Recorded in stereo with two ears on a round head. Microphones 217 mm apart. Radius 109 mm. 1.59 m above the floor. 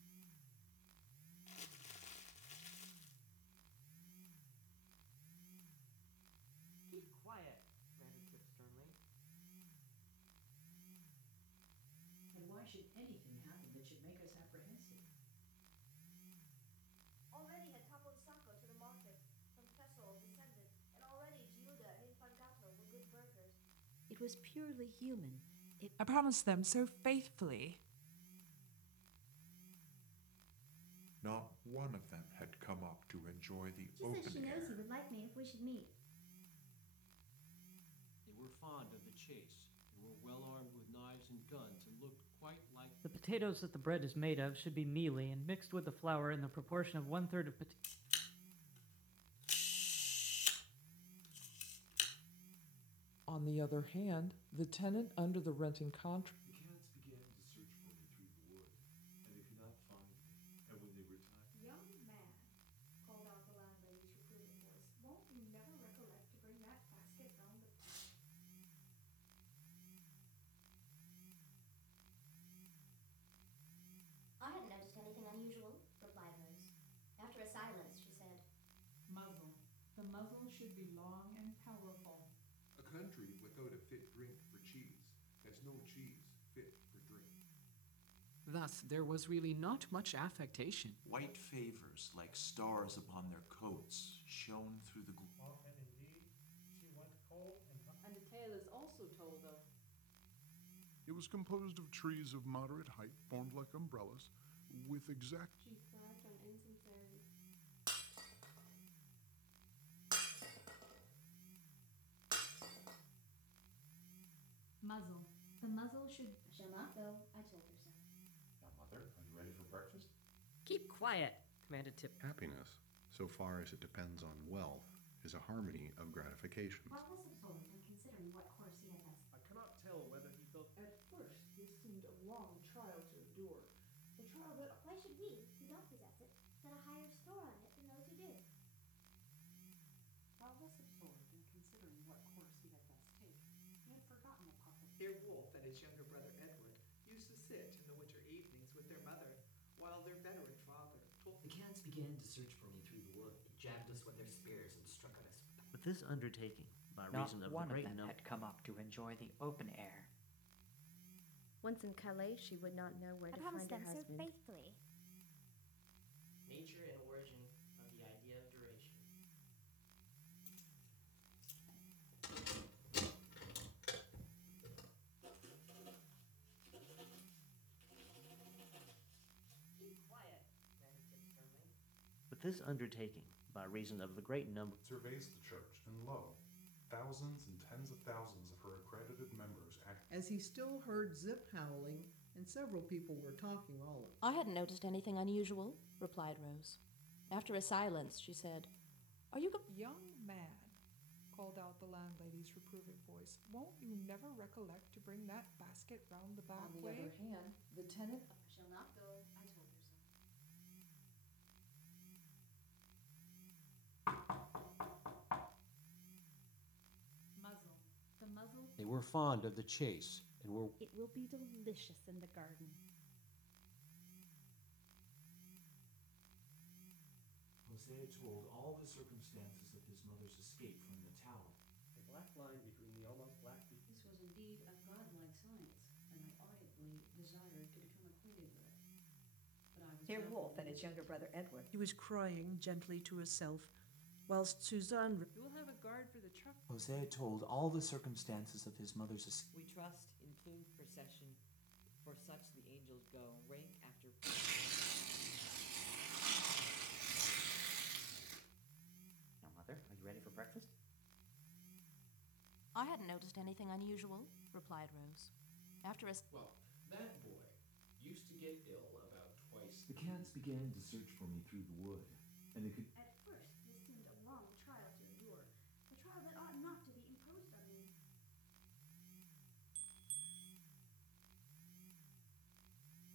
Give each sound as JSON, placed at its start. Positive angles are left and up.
{"t": 1.5, "sound": "crumpling", "side_deg": 30, "distance_m": 1.3}
{"t": 6.9, "sound": "a man speaking", "side_deg": -75, "distance_m": 1.4}
{"t": 12.3, "sound": "a man speaking", "side_deg": -75, "distance_m": 3.0}
{"t": 17.3, "sound": "a woman speaking", "side_deg": -20, "distance_m": 8.0}
{"t": 24.1, "sound": "a woman speaking", "side_deg": -30, "distance_m": 0.7}
{"t": 26.0, "sound": "a woman speaking", "side_deg": -70, "distance_m": 0.5}
{"t": 31.2, "sound": "a man speaking", "side_deg": -40, "distance_m": 1.0}
{"t": 34.0, "sound": "a woman speaking", "side_deg": -45, "distance_m": 1.5}
{"t": 38.3, "sound": "a man speaking", "side_deg": 70, "distance_m": 1.7}
{"t": 43.0, "sound": "a man speaking", "side_deg": -5, "distance_m": 0.5}
{"t": 47.8, "sound": "a camera shutter", "side_deg": 30, "distance_m": 1.9}
{"t": 53.3, "sound": "a woman speaking", "side_deg": 25, "distance_m": 0.6}
{"t": 56.4, "sound": "a man speaking", "side_deg": -65, "distance_m": 7.0}
{"t": 61.5, "sound": "a woman speaking", "side_deg": -40, "distance_m": 7.0}
{"t": 67.8, "sound": "tearing paper", "side_deg": -20, "distance_m": 5.5}
{"t": 74.4, "sound": "a woman speaking", "side_deg": -35, "distance_m": 8.0}
{"t": 79.1, "sound": "a woman speaking", "side_deg": -85, "distance_m": 2.5}
{"t": 82.8, "sound": "a man speaking", "side_deg": 50, "distance_m": 3.5}
{"t": 88.5, "sound": "a man speaking", "side_deg": -60, "distance_m": 0.7}
{"t": 91.0, "sound": "a man speaking", "side_deg": 75, "distance_m": 1.7}
{"t": 95.4, "sound": "a man speaking", "side_deg": 35, "distance_m": 4.5}
{"t": 98.0, "sound": "a woman speaking", "side_deg": -15, "distance_m": 4.0}
{"t": 101.1, "sound": "a man speaking", "side_deg": -70, "distance_m": 0.6}
{"t": 105.6, "sound": "a woman speaking", "side_deg": -30, "distance_m": 8.5}
{"t": 107.9, "sound": "breaking glass", "side_deg": -20, "distance_m": 4.0}
{"t": 114.8, "sound": "a woman speaking", "side_deg": 60, "distance_m": 1.5}
{"t": 116.5, "sound": "a woman speaking", "side_deg": -25, "distance_m": 3.5}
{"t": 118.6, "sound": "a man speaking", "side_deg": -25, "distance_m": 7.5}
{"t": 120.7, "sound": "a man speaking", "side_deg": 45, "distance_m": 0.6}
{"t": 122.2, "sound": "a man speaking", "side_deg": -45, "distance_m": 0.9}
{"t": 126.9, "sound": "a woman speaking", "side_deg": -85, "distance_m": 8.0}
{"t": 129.3, "sound": "a man speaking", "side_deg": -60, "distance_m": 1.6}
{"t": 130.8, "sound": "a woman speaking", "side_deg": -25, "distance_m": 3.0}
{"t": 134.8, "sound": "a woman speaking", "side_deg": -10, "distance_m": 3.0}
{"t": 140.4, "sound": "a woman speaking", "side_deg": -40, "distance_m": 8.5}
{"t": 145.0, "sound": "a woman speaking", "side_deg": 65, "distance_m": 4.0}
{"t": 151.4, "sound": "a man speaking", "side_deg": -70, "distance_m": 5.5}
{"t": 153.4, "sound": "a man speaking", "side_deg": 75, "distance_m": 5.0}
{"t": 155.7, "sound": "a man speaking", "side_deg": 60, "distance_m": 0.8}
{"t": 157.1, "sound": "a man speaking", "side_deg": 5, "distance_m": 1.3}
{"t": 161.6, "sound": "a woman speaking", "side_deg": 50, "distance_m": 0.6}
{"t": 163.3, "sound": "a woman speaking", "side_deg": -10, "distance_m": 0.7}
{"t": 166.5, "sound": "a man speaking", "side_deg": -80, "distance_m": 5.0}
{"t": 170.5, "sound": "keys jangling", "side_deg": 45, "distance_m": 4.0}
{"t": 175.2, "sound": "writing", "side_deg": -30, "distance_m": 6.5}
{"t": 179.7, "sound": "a man speaking", "side_deg": -30, "distance_m": 7.5}
{"t": 182.3, "sound": "a man speaking", "side_deg": 5, "distance_m": 0.9}
{"t": 184.8, "sound": "a man speaking", "side_deg": 15, "distance_m": 4.5}
{"t": 190.1, "sound": "a woman speaking", "side_deg": -40, "distance_m": 1.1}
{"t": 194.2, "sound": "a woman speaking", "side_deg": 20, "distance_m": 0.6}
{"t": 199.7, "sound": "a woman speaking", "side_deg": -25, "distance_m": 1.0}
{"t": 206.6, "sound": "a woman speaking", "side_deg": -20, "distance_m": 3.0}
{"t": 208.4, "sound": "a woman speaking", "side_deg": -60, "distance_m": 9.0}
{"t": 214.1, "sound": "knocking", "side_deg": 75, "distance_m": 1.8}
{"t": 217.4, "sound": "a woman speaking", "side_deg": 50, "distance_m": 2.5}
{"t": 218.8, "sound": "a man speaking", "side_deg": 15, "distance_m": 0.7}
{"t": 220.8, "sound": "a woman speaking", "side_deg": -25, "distance_m": 0.6}
{"t": 227.7, "sound": "a man speaking", "side_deg": -85, "distance_m": 8.5}
{"t": 231.9, "sound": "a man speaking", "side_deg": 20, "distance_m": 3.0}
{"t": 233.9, "sound": "a woman speaking", "side_deg": -35, "distance_m": 6.0}
{"t": 240.1, "sound": "a woman speaking", "side_deg": -10, "distance_m": 1.9}
{"t": 241.7, "sound": "a woman speaking", "side_deg": -50, "distance_m": 0.6}
{"t": 245.3, "sound": "a woman speaking", "side_deg": 45, "distance_m": 1.1}
{"t": 246.7, "sound": "a man speaking", "side_deg": 15, "distance_m": 1.0}
{"t": 249.5, "sound": "a man speaking", "side_deg": 30, "distance_m": 1.5}
{"t": 254.2, "sound": "tearing paper", "side_deg": -85, "distance_m": 2.5}
{"t": 259.4, "sound": "a man speaking", "side_deg": -10, "distance_m": 1.9}
{"t": 262.8, "sound": "a woman speaking", "side_deg": 75, "distance_m": 0.5}
{"t": 266.3, "sound": "a man speaking", "side_deg": -75, "distance_m": 7.0}
{"t": 269.9, "sound": "a man speaking", "side_deg": -15, "distance_m": 2.0}
{"t": 272.9, "sound": "a woman speaking", "side_deg": 75, "distance_m": 3.5}
{"t": 279.8, "sound": "a bell", "side_deg": -60, "distance_m": 0.8}